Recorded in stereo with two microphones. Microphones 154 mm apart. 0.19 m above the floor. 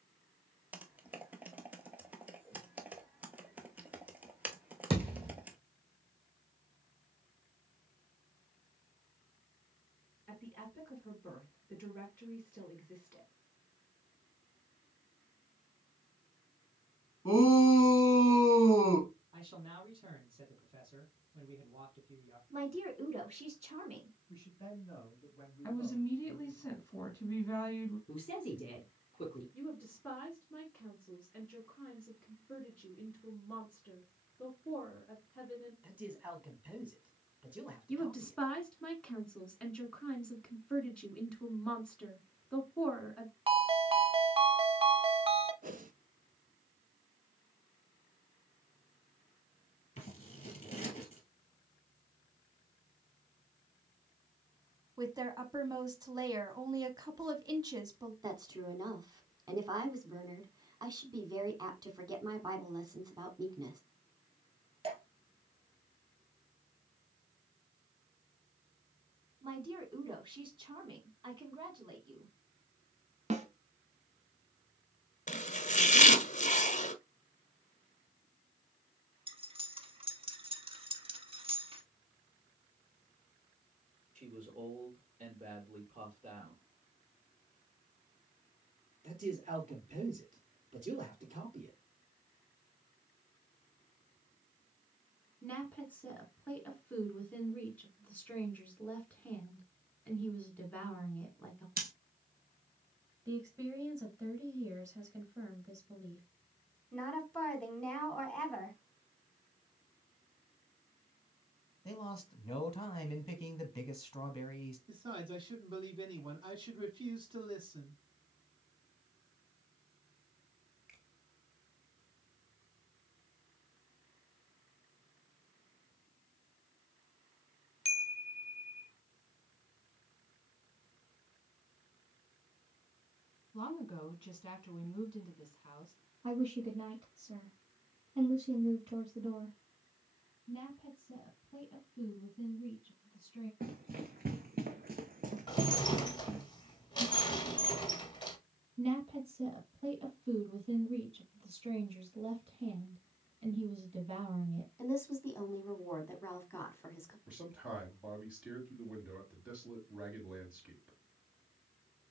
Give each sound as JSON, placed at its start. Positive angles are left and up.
{"t": 0.7, "sound": "typing on a keyboard", "side_deg": -10, "distance_m": 0.7}
{"t": 4.9, "sound": "a thud", "side_deg": -40, "distance_m": 2.5}
{"t": 10.3, "sound": "a woman speaking", "side_deg": 15, "distance_m": 3.0}
{"t": 17.2, "sound": "a shout", "side_deg": 25, "distance_m": 1.6}
{"t": 19.3, "sound": "a man speaking", "side_deg": -35, "distance_m": 1.7}
{"t": 22.5, "sound": "a woman speaking", "side_deg": -45, "distance_m": 2.5}
{"t": 24.3, "sound": "a man speaking", "side_deg": 30, "distance_m": 3.5}
{"t": 25.6, "sound": "a woman speaking", "side_deg": 15, "distance_m": 1.6}
{"t": 28.1, "sound": "a woman speaking", "side_deg": 35, "distance_m": 3.0}
{"t": 29.5, "sound": "a woman speaking", "side_deg": 10, "distance_m": 2.5}
{"t": 35.8, "sound": "a man speaking", "side_deg": -10, "distance_m": 1.5}
{"t": 37.9, "sound": "a woman speaking", "side_deg": 5, "distance_m": 1.7}
{"t": 43.5, "sound": "a ringtone", "side_deg": -35, "distance_m": 0.6}
{"t": 45.6, "sound": "a whoosh", "side_deg": -65, "distance_m": 0.6}
{"t": 50.0, "sound": "scissors", "side_deg": 45, "distance_m": 1.7}
{"t": 55.0, "sound": "a woman speaking", "side_deg": -25, "distance_m": 1.0}
{"t": 58.2, "sound": "a woman speaking", "side_deg": -25, "distance_m": 1.3}
{"t": 64.8, "sound": "dripping", "side_deg": -40, "distance_m": 1.5}
{"t": 69.4, "sound": "a woman speaking", "side_deg": -35, "distance_m": 1.8}
{"t": 73.3, "sound": "a snare drum", "side_deg": -50, "distance_m": 0.8}
{"t": 75.3, "sound": "chopping", "side_deg": 55, "distance_m": 0.5}
{"t": 79.3, "sound": "cutlery clinking", "side_deg": -40, "distance_m": 0.9}
{"t": 84.2, "sound": "a man speaking", "side_deg": -50, "distance_m": 3.0}
{"t": 89.0, "sound": "a man speaking", "side_deg": -50, "distance_m": 3.0}
{"t": 95.4, "sound": "a woman speaking", "side_deg": 10, "distance_m": 2.0}
{"t": 101.8, "sound": "scissors", "side_deg": -75, "distance_m": 1.3}
{"t": 103.2, "sound": "a woman speaking", "side_deg": -20, "distance_m": 2.0}
{"t": 106.9, "sound": "a woman speaking", "side_deg": 10, "distance_m": 1.7}
{"t": 111.8, "sound": "a man speaking", "side_deg": 25, "distance_m": 1.1}
{"t": 114.9, "sound": "a man speaking", "side_deg": -35, "distance_m": 1.4}
{"t": 120.9, "sound": "a finger snap", "side_deg": 0, "distance_m": 3.5}
{"t": 127.8, "sound": "a chime", "side_deg": 40, "distance_m": 0.5}
{"t": 133.5, "sound": "a woman speaking", "side_deg": 35, "distance_m": 2.0}
{"t": 136.2, "sound": "a woman speaking", "side_deg": -35, "distance_m": 1.9}
{"t": 140.5, "sound": "a woman speaking", "side_deg": 35, "distance_m": 1.9}
{"t": 143.6, "sound": "running footsteps", "side_deg": -65, "distance_m": 1.3}
{"t": 145.5, "sound": "dishes clattering", "side_deg": 30, "distance_m": 0.8}
{"t": 148.8, "sound": "a woman speaking", "side_deg": -40, "distance_m": 1.9}
{"t": 154.8, "sound": "a woman speaking", "side_deg": 15, "distance_m": 1.0}
{"t": 157.3, "sound": "a man speaking", "side_deg": -5, "distance_m": 3.5}